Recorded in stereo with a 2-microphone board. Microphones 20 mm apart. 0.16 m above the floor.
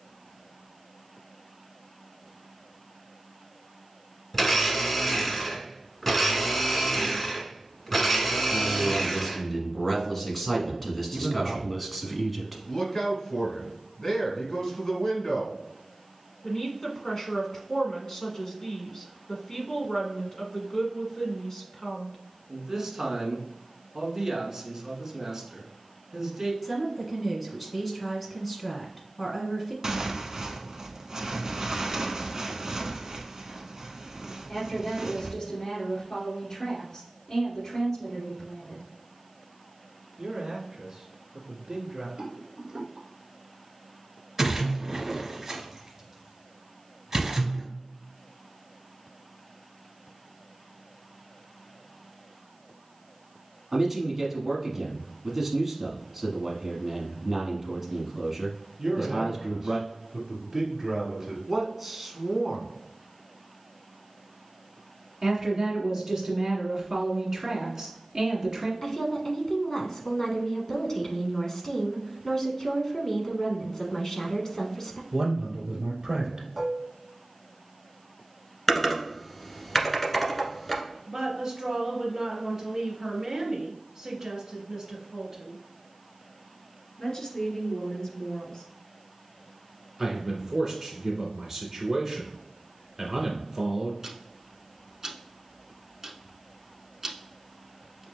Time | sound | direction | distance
4.3 | a blender | 5° left (ahead or behind) | 1.5 m
8.5 | a man speaking | 5° left (ahead or behind) | 1.7 m
11.1 | a man speaking | centre (ahead or behind) | 1.0 m
12.7 | a man speaking | 35° left (ahead or behind) | 1.6 m
16.4 | a woman speaking | 25° left (ahead or behind) | 1.4 m
22.5 | a man speaking | 25° right (ahead or behind) | 1.4 m
26.6 | a woman speaking | 5° left (ahead or behind) | 1.4 m
29.8 | tearing paper | 40° right (ahead or behind) | 0.8 m
34.5 | a woman speaking | 45° left (ahead or behind) | 2 m
40.2 | a man speaking | 40° right (ahead or behind) | 2.0 m
42.2 | a rattle | 55° right (ahead or behind) | 1.4 m
44.4 | a splash | 25° right (ahead or behind) | 2 m
53.7 | a man speaking | 20° right (ahead or behind) | 1.2 m
58.8 | a man speaking | 20° right (ahead or behind) | 2 m
61.5 | a man speaking | 20° right (ahead or behind) | 1.1 m
65.2 | a woman speaking | 35° right (ahead or behind) | 1.7 m
68.8 | a woman speaking | 30° left (ahead or behind) | 1.1 m
75.1 | a man speaking | 50° right (ahead or behind) | 1.8 m
76.6 | dishes clattering | 10° right (ahead or behind) | 0.8 m
78.7 | typing on a keyboard | 5° left (ahead or behind) | 1.4 m
81.1 | a woman speaking | 20° right (ahead or behind) | 1.9 m
87.0 | a woman speaking | 40° left (ahead or behind) | 1.8 m
90.0 | a man speaking | 30° right (ahead or behind) | 2 m
94.0 | ticking | 30° right (ahead or behind) | 0.8 m